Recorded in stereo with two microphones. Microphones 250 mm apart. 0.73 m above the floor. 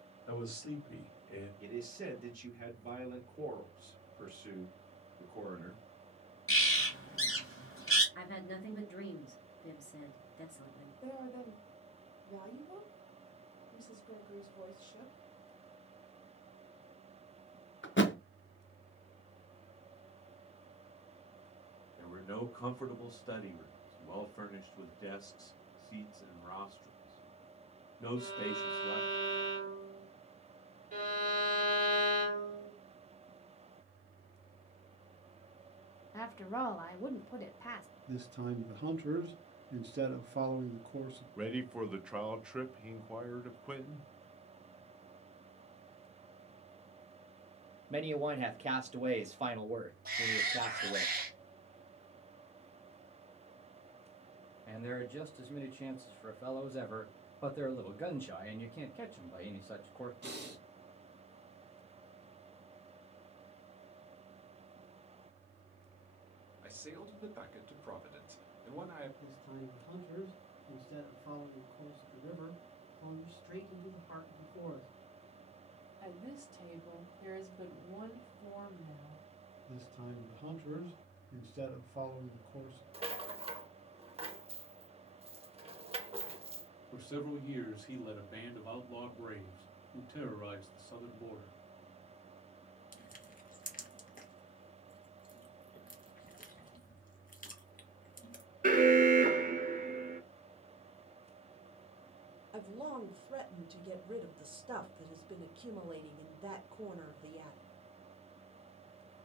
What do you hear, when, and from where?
0.3 s a man speaking: 45° left (ahead or behind), 1.5 m
1.6 s a man speaking: 30° right (ahead or behind), 1.1 m
6.5 s a bird: 60° left (ahead or behind), 1.2 m
8.2 s a woman speaking: 45° left (ahead or behind), 0.9 m
11.0 s a woman speaking: 15° left (ahead or behind), 1.3 m
17.8 s a thud: 50° left (ahead or behind), 0.5 m
22.0 s a man speaking: 15° left (ahead or behind), 1.1 m
28.2 s a violin: 50° right (ahead or behind), 1.7 m
30.9 s a violin: 30° right (ahead or behind), 1.6 m
36.1 s a woman speaking: 10° left (ahead or behind), 0.7 m
38.1 s a man speaking: 45° right (ahead or behind), 0.6 m
41.4 s a man speaking: 5° right (ahead or behind), 0.5 m
47.9 s a man speaking: 30° right (ahead or behind), 0.5 m
50.0 s a shout: 35° right (ahead or behind), 0.7 m
54.7 s a man speaking: 10° left (ahead or behind), 0.6 m
60.2 s breathing: 45° right (ahead or behind), 1.6 m
66.6 s a man speaking: 10° right (ahead or behind), 0.9 m
69.2 s a man speaking: 70° left (ahead or behind), 1.4 m
76.0 s a woman speaking: 15° right (ahead or behind), 1.3 m
79.7 s a man speaking: 30° right (ahead or behind), 0.9 m
82.9 s a rattle: 25° right (ahead or behind), 0.6 m
86.9 s a man speaking: 15° left (ahead or behind), 1.2 m
92.9 s crushing: 35° left (ahead or behind), 0.7 m
98.6 s an alarm: 35° right (ahead or behind), 0.5 m
102.5 s a woman speaking: 20° right (ahead or behind), 1.0 m